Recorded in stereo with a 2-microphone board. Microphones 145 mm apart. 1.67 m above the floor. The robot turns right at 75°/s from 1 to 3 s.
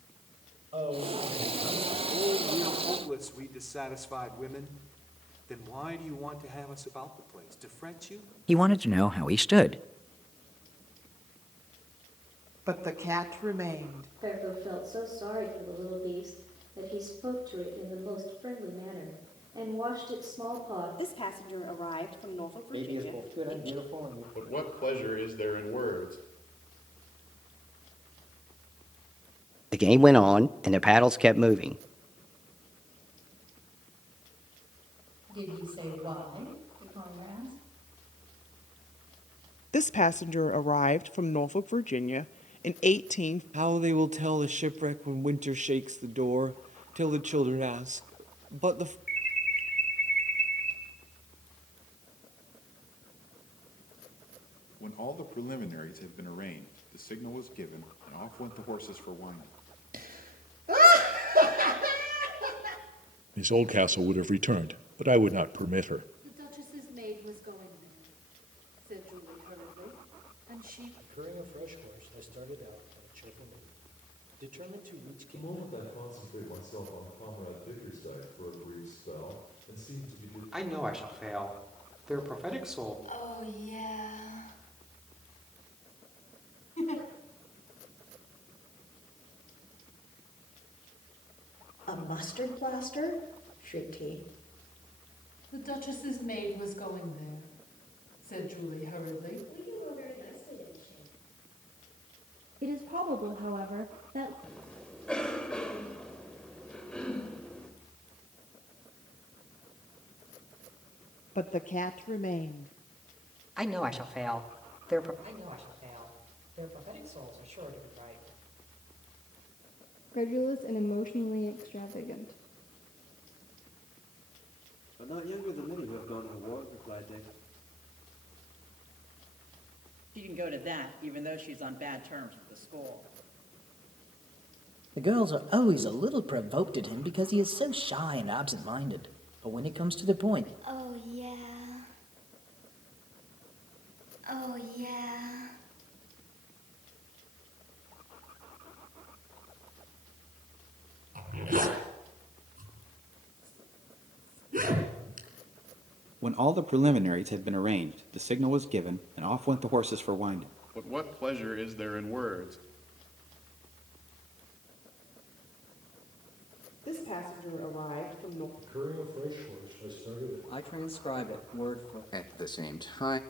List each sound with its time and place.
0.7 s a man speaking: 45° right, 7 m; by 2.0 s 30° left, 7 m
2.1 s a man speaking: 70° right, 4 m; by 8.3 s straight ahead, 4 m
8.5 s a man speaking: centre (ahead or behind), 0.6 m
12.7 s a woman speaking: 20° right (ahead or behind), 2.5 m
14.2 s a woman speaking: 25° right (ahead or behind), 5.5 m
21.0 s a woman speaking: 40° left (ahead or behind), 4.5 m
22.7 s a man speaking: 35° right (ahead or behind), 4 m
24.4 s a man speaking: 75° left (ahead or behind), 5.5 m
29.7 s a man speaking: 5° right (ahead or behind), 0.6 m
35.3 s a woman speaking: 35° right (ahead or behind), 10 m
39.7 s a woman speaking: 60° left (ahead or behind), 0.6 m
43.5 s a man speaking: 55° right (ahead or behind), 0.9 m
49.1 s an alarm: 80° left, 3 m
54.8 s a man speaking: 85° left, 2 m
59.9 s laughter: 90° right, 4.5 m
63.4 s a man speaking: 65° right (ahead or behind), 1.0 m
66.2 s a woman speaking: 85° right, 6 m
71.0 s a man speaking: 70° right (ahead or behind), 6.5 m
75.3 s a man speaking: 60° left (ahead or behind), 7 m
80.5 s a man speaking: 5° right (ahead or behind), 5.5 m
83.0 s a woman speaking: 65° left (ahead or behind), 9 m
86.8 s a giggle: 55° left (ahead or behind), 7.5 m
91.9 s a woman speaking: 80° left, 5.5 m
95.5 s a woman speaking: 80° left, 10 m
99.5 s a woman speaking: 75° left (ahead or behind), 10 m
102.6 s a woman speaking: 70° right (ahead or behind), 2.5 m
104.4 s a cough: 5° left (ahead or behind), 6.5 m
111.3 s a woman speaking: 65° left (ahead or behind), 1.2 m
113.6 s a man speaking: 5° right (ahead or behind), 3.5 m
115.2 s a man speaking: 45° right (ahead or behind), 6.5 m
120.1 s a woman speaking: 65° left (ahead or behind), 2.0 m
125.0 s a man speaking: 50° left (ahead or behind), 3.5 m
130.2 s a woman speaking: 70° right (ahead or behind), 3.5 m
135.0 s a man speaking: 40° right (ahead or behind), 1.9 m
140.6 s a woman speaking: 50° right (ahead or behind), 4 m
144.2 s a woman speaking: 90° right, 4.5 m
151.2 s a zipper: 70° right (ahead or behind), 4 m
156.2 s a man speaking: 50° right (ahead or behind), 0.9 m
160.8 s a man speaking: 5° right (ahead or behind), 3 m
166.8 s a woman speaking: 50° left (ahead or behind), 5 m
168.6 s a man speaking: 30° right (ahead or behind), 7 m
170.5 s a man speaking: 40° left (ahead or behind), 3 m
172.1 s a man speaking: 30° left (ahead or behind), 2 m